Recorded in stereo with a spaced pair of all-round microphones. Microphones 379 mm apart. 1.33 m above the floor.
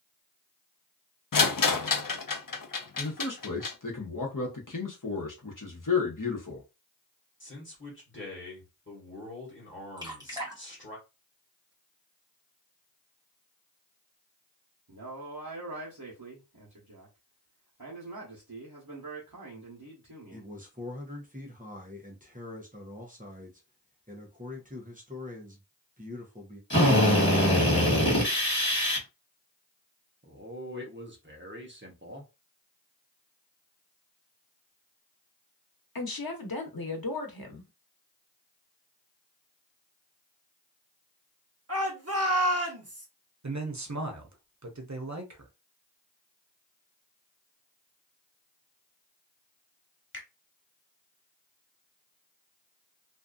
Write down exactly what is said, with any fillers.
In the first place, they can walk about the king's forest, which is very beautiful. Since which day the world in arms struck. No, I arrived safely, answered Jack, and His Majesty has been very kind indeed to me. It was four hundred feet high and terraced on all sides, and according to historians, beautiful be- Oh, it was very simple. And she evidently adored him. Advance! The men smiled, but did they like her?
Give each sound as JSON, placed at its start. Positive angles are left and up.
{"t": 1.3, "sound": "a rattle", "side_deg": 60, "distance_m": 0.5}
{"t": 3.0, "sound": "a man speaking", "side_deg": 55, "distance_m": 0.9}
{"t": 7.4, "sound": "a man speaking", "side_deg": 30, "distance_m": 1.4}
{"t": 10.0, "sound": "dripping", "side_deg": -10, "distance_m": 0.9}
{"t": 14.9, "sound": "a man speaking", "side_deg": -70, "distance_m": 1.0}
{"t": 20.3, "sound": "a man speaking", "side_deg": -20, "distance_m": 0.7}
{"t": 26.7, "sound": "a drill", "side_deg": 30, "distance_m": 1.4}
{"t": 30.2, "sound": "a man speaking", "side_deg": -30, "distance_m": 0.8}
{"t": 36.0, "sound": "a woman speaking", "side_deg": 65, "distance_m": 0.8}
{"t": 41.7, "sound": "a shout", "side_deg": -40, "distance_m": 0.9}
{"t": 43.4, "sound": "a man speaking", "side_deg": -45, "distance_m": 0.6}
{"t": 50.1, "sound": "a finger snap", "side_deg": 30, "distance_m": 0.9}